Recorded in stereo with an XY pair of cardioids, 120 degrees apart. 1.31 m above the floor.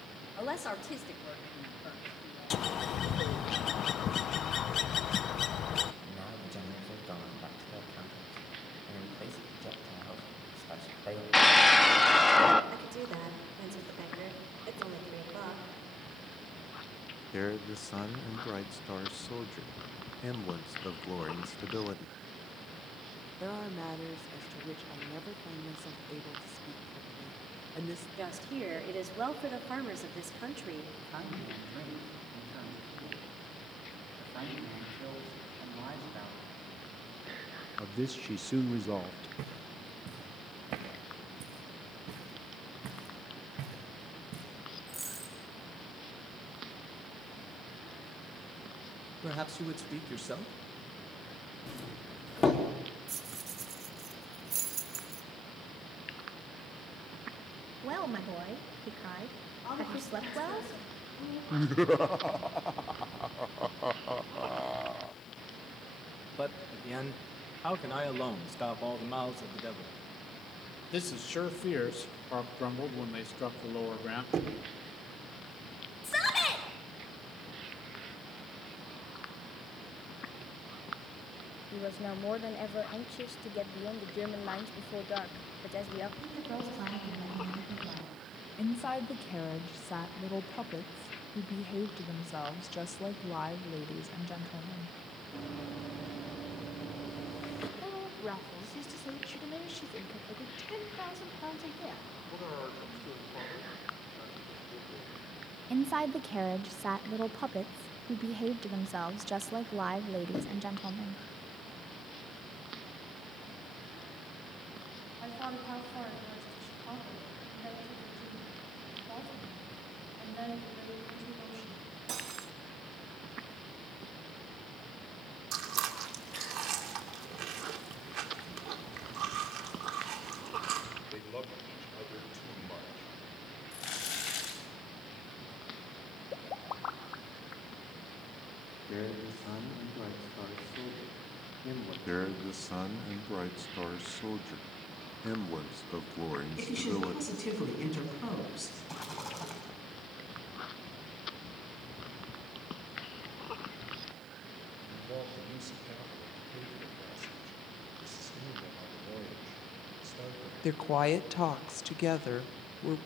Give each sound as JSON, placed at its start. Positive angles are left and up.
{"t": 0.4, "sound": "a woman speaking", "azimuth_deg": 25, "distance_m": 3.0}
{"t": 2.5, "sound": "a bird", "azimuth_deg": 55, "distance_m": 0.5}
{"t": 6.0, "sound": "a man speaking", "azimuth_deg": 0, "distance_m": 5.5}
{"t": 11.3, "sound": "a scream", "azimuth_deg": 15, "distance_m": 1.9}
{"t": 12.7, "sound": "a woman speaking", "azimuth_deg": -65, "distance_m": 5.5}
{"t": 17.3, "sound": "a man speaking", "azimuth_deg": 30, "distance_m": 0.6}
{"t": 23.4, "sound": "a woman speaking", "azimuth_deg": 0, "distance_m": 0.9}
{"t": 28.2, "sound": "a woman speaking", "azimuth_deg": -35, "distance_m": 2.5}
{"t": 31.0, "sound": "a man speaking", "azimuth_deg": -55, "distance_m": 8.5}
{"t": 37.8, "sound": "a man speaking", "azimuth_deg": -5, "distance_m": 0.6}
{"t": 39.4, "sound": "footsteps", "azimuth_deg": -65, "distance_m": 5.0}
{"t": 44.9, "sound": "a dropped coin", "azimuth_deg": -10, "distance_m": 6.5}
{"t": 49.2, "sound": "a man speaking", "azimuth_deg": -15, "distance_m": 1.8}
{"t": 51.7, "sound": "a doorbell", "azimuth_deg": 25, "distance_m": 4.5}
{"t": 53.1, "sound": "keys jangling", "azimuth_deg": -45, "distance_m": 2.5}
{"t": 57.8, "sound": "a woman speaking", "azimuth_deg": -55, "distance_m": 1.8}
{"t": 59.6, "sound": "a woman speaking", "azimuth_deg": 65, "distance_m": 3.5}
{"t": 61.5, "sound": "laughter", "azimuth_deg": 5, "distance_m": 0.7}
{"t": 66.4, "sound": "a man speaking", "azimuth_deg": 5, "distance_m": 1.8}
{"t": 70.9, "sound": "a man speaking", "azimuth_deg": 40, "distance_m": 1.8}
{"t": 74.3, "sound": "knocking", "azimuth_deg": -40, "distance_m": 2.5}
{"t": 76.0, "sound": "a shout", "azimuth_deg": 25, "distance_m": 5.5}
{"t": 81.7, "sound": "a woman speaking", "azimuth_deg": 45, "distance_m": 0.6}
{"t": 86.2, "sound": "a woman speaking", "azimuth_deg": -45, "distance_m": 9.0}
{"t": 88.6, "sound": "a woman speaking", "azimuth_deg": 30, "distance_m": 1.5}
{"t": 95.3, "sound": "running footsteps", "azimuth_deg": -10, "distance_m": 6.0}
{"t": 97.8, "sound": "a woman speaking", "azimuth_deg": 20, "distance_m": 2.5}
{"t": 102.3, "sound": "a man speaking", "azimuth_deg": 45, "distance_m": 3.5}
{"t": 105.7, "sound": "a woman speaking", "azimuth_deg": -25, "distance_m": 0.8}
{"t": 110.3, "sound": "knocking", "azimuth_deg": 30, "distance_m": 1.7}
{"t": 115.2, "sound": "a woman speaking", "azimuth_deg": -20, "distance_m": 9.5}
{"t": 122.1, "sound": "cutlery clinking", "azimuth_deg": -50, "distance_m": 1.2}
{"t": 125.5, "sound": "chewing", "azimuth_deg": -70, "distance_m": 2.5}
{"t": 131.1, "sound": "a man speaking", "azimuth_deg": 15, "distance_m": 4.5}
{"t": 133.7, "sound": "crumpling", "azimuth_deg": 65, "distance_m": 8.5}
{"t": 136.3, "sound": "a pop", "azimuth_deg": 60, "distance_m": 1.5}
{"t": 138.9, "sound": "a man speaking", "azimuth_deg": 55, "distance_m": 3.0}
{"t": 142.1, "sound": "a man speaking", "azimuth_deg": 10, "distance_m": 1.7}
{"t": 146.6, "sound": "a woman speaking", "azimuth_deg": 15, "distance_m": 10.0}
{"t": 148.9, "sound": "a rattle", "azimuth_deg": 5, "distance_m": 8.0}
{"t": 154.8, "sound": "a man speaking", "azimuth_deg": -40, "distance_m": 6.5}
{"t": 160.6, "sound": "a woman speaking", "azimuth_deg": 65, "distance_m": 0.9}